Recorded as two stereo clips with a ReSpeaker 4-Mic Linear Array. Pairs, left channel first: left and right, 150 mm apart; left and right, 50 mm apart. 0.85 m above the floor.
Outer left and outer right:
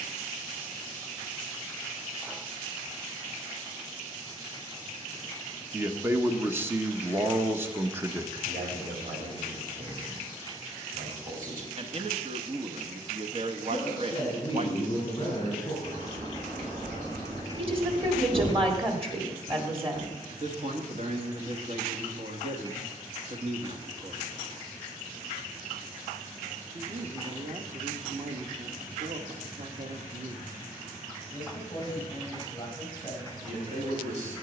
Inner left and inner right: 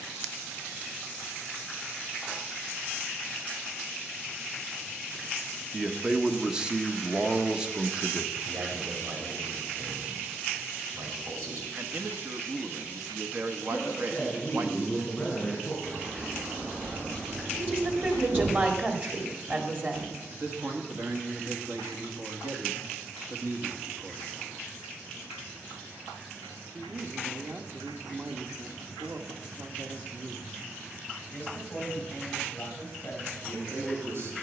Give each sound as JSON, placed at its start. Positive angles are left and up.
{"t": 5.7, "sound": "a man speaking", "side_deg": -15, "distance_m": 0.9}
{"t": 8.3, "sound": "a man speaking", "side_deg": -65, "distance_m": 4.0}
{"t": 11.8, "sound": "a man speaking", "side_deg": -45, "distance_m": 1.0}
{"t": 13.7, "sound": "a woman speaking", "side_deg": 25, "distance_m": 7.0}
{"t": 15.8, "sound": "a door slam", "side_deg": -85, "distance_m": 7.0}
{"t": 17.6, "sound": "a woman speaking", "side_deg": -40, "distance_m": 2.0}
{"t": 20.3, "sound": "a man speaking", "side_deg": -50, "distance_m": 1.8}
{"t": 26.7, "sound": "a man speaking", "side_deg": -50, "distance_m": 1.2}
{"t": 31.3, "sound": "a man speaking", "side_deg": 30, "distance_m": 4.0}
{"t": 33.4, "sound": "a man speaking", "side_deg": -60, "distance_m": 7.0}